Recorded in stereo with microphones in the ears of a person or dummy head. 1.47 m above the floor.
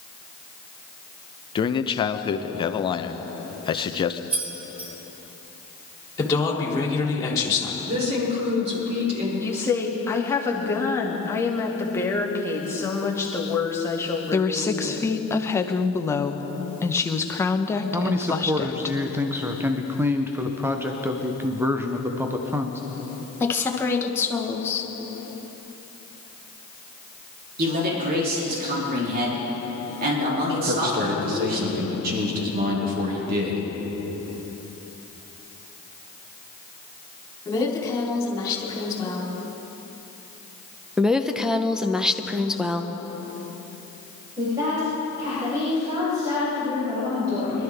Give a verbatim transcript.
During the childhood of Evelina, I suggested the dog be regularly exercised. This includes wheat and... You say, I have a gun. I am at the barricade. So much the worse I shall... There were six feet of headroom below, and she was crown-decked. How many supporters do you think, sir, can be claimed for the project of the conversion of the public funds? Like separated souls. You let it grace his conquering head, and among its soft... started to say something that changed his mind before he did. Remove the kernels and mash the prunes well. Remove the kernels and mash the prunes well. With that, Kathleen glanced out the window on Dory.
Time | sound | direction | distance
1.6 | a man speaking | 25° left (ahead or behind) | 0.8 m
4.3 | keys jangling | 5° right (ahead or behind) | 4 m
6.2 | a man speaking | 20° left (ahead or behind) | 3 m
7.8 | a woman speaking | 35° right (ahead or behind) | 5 m
9.4 | a woman speaking | 15° left (ahead or behind) | 2 m
14.3 | a woman speaking | 15° left (ahead or behind) | 0.9 m
17.9 | a man speaking | 10° right (ahead or behind) | 0.7 m
23.4 | a woman speaking | 15° left (ahead or behind) | 1.4 m
27.6 | a man speaking | 50° right (ahead or behind) | 3.5 m
30.6 | a man speaking | 50° right (ahead or behind) | 2 m
37.5 | a woman speaking | 20° left (ahead or behind) | 4 m
41.0 | a woman speaking | centre (ahead or behind) | 0.8 m
44.4 | a woman speaking | 20° right (ahead or behind) | 5.5 m